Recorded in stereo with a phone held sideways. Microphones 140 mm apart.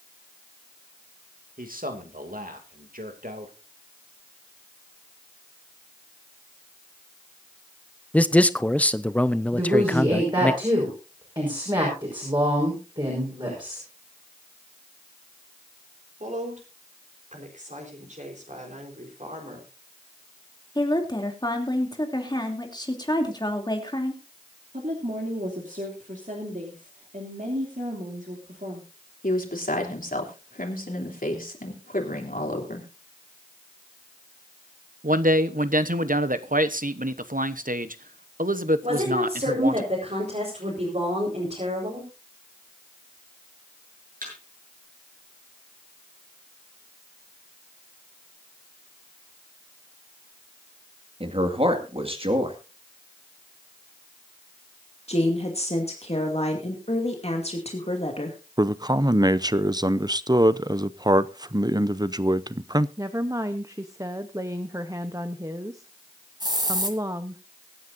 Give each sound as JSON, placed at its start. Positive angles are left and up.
{"t": 1.6, "sound": "a man speaking", "side_deg": -85, "distance_m": 2.5}
{"t": 8.1, "sound": "a man speaking", "side_deg": 10, "distance_m": 0.7}
{"t": 9.5, "sound": "a woman speaking", "side_deg": -35, "distance_m": 5.5}
{"t": 16.2, "sound": "a woman speaking", "side_deg": -60, "distance_m": 4.0}
{"t": 20.8, "sound": "a woman speaking", "side_deg": 30, "distance_m": 3.0}
{"t": 24.7, "sound": "a woman speaking", "side_deg": -65, "distance_m": 3.0}
{"t": 29.2, "sound": "a woman speaking", "side_deg": 80, "distance_m": 3.0}
{"t": 35.0, "sound": "a man speaking", "side_deg": -75, "distance_m": 1.0}
{"t": 38.8, "sound": "a woman speaking", "side_deg": -55, "distance_m": 4.5}
{"t": 44.2, "sound": "a thud", "side_deg": -80, "distance_m": 7.5}
{"t": 51.2, "sound": "a man speaking", "side_deg": -40, "distance_m": 2.0}
{"t": 55.1, "sound": "a woman speaking", "side_deg": 50, "distance_m": 2.5}
{"t": 58.6, "sound": "a man speaking", "side_deg": -30, "distance_m": 0.6}
{"t": 63.0, "sound": "a woman speaking", "side_deg": -25, "distance_m": 0.9}
{"t": 66.4, "sound": "a hiss", "side_deg": -30, "distance_m": 1.7}